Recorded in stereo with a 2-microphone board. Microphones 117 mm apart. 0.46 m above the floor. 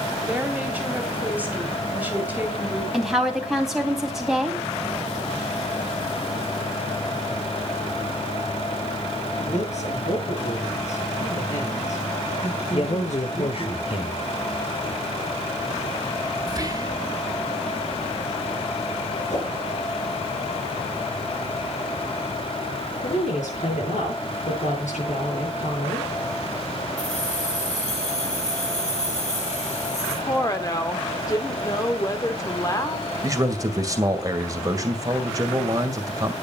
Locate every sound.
0.2 s a woman speaking: 15° right (ahead or behind), 3 m
2.9 s a woman speaking: 5° right (ahead or behind), 3 m
9.4 s a man speaking: 70° left (ahead or behind), 5.5 m
12.7 s a man speaking: 50° left (ahead or behind), 1.1 m
16.5 s whispering: 30° right (ahead or behind), 2 m
19.3 s a whoosh: 75° left (ahead or behind), 5.5 m
23.0 s a woman speaking: 80° left, 7.5 m
27.0 s keys jangling: 75° left (ahead or behind), 8 m
30.3 s a woman speaking: 30° left (ahead or behind), 1.4 m
33.2 s a man speaking: 30° right (ahead or behind), 2.5 m